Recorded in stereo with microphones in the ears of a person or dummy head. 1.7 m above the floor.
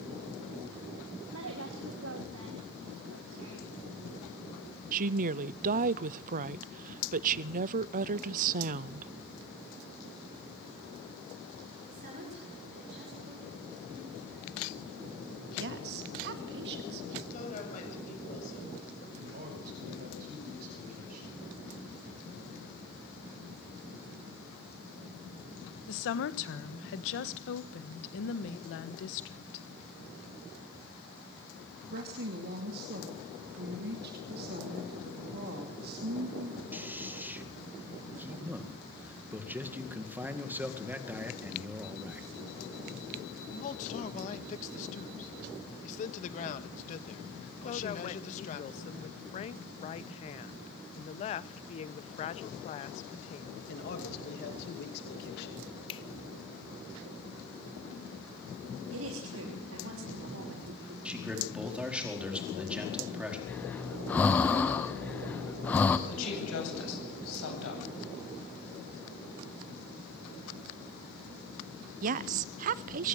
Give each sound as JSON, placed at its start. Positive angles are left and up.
{"t": 1.3, "sound": "a woman speaking", "side_deg": -80, "distance_m": 3.0}
{"t": 4.9, "sound": "a woman speaking", "side_deg": -45, "distance_m": 0.6}
{"t": 11.9, "sound": "a woman speaking", "side_deg": -50, "distance_m": 7.0}
{"t": 15.6, "sound": "a woman speaking", "side_deg": -60, "distance_m": 1.9}
{"t": 17.3, "sound": "a woman speaking", "side_deg": 40, "distance_m": 9.0}
{"t": 19.1, "sound": "a man speaking", "side_deg": -50, "distance_m": 8.0}
{"t": 25.9, "sound": "a woman speaking", "side_deg": 65, "distance_m": 1.4}
{"t": 31.9, "sound": "a woman speaking", "side_deg": -55, "distance_m": 2.5}
{"t": 36.7, "sound": "a man speaking", "side_deg": -10, "distance_m": 2.0}
{"t": 43.5, "sound": "a man speaking", "side_deg": 40, "distance_m": 1.9}
{"t": 47.6, "sound": "a woman speaking", "side_deg": 35, "distance_m": 0.9}
{"t": 53.7, "sound": "a man speaking", "side_deg": 60, "distance_m": 2.5}
{"t": 55.9, "sound": "a finger snap", "side_deg": 30, "distance_m": 1.0}
{"t": 58.9, "sound": "a woman speaking", "side_deg": -75, "distance_m": 3.5}
{"t": 61.0, "sound": "a man speaking", "side_deg": -5, "distance_m": 4.5}
{"t": 63.5, "sound": "breathing", "side_deg": 10, "distance_m": 0.8}
{"t": 66.1, "sound": "a woman speaking", "side_deg": 85, "distance_m": 8.5}
{"t": 72.0, "sound": "a woman speaking", "side_deg": -50, "distance_m": 0.6}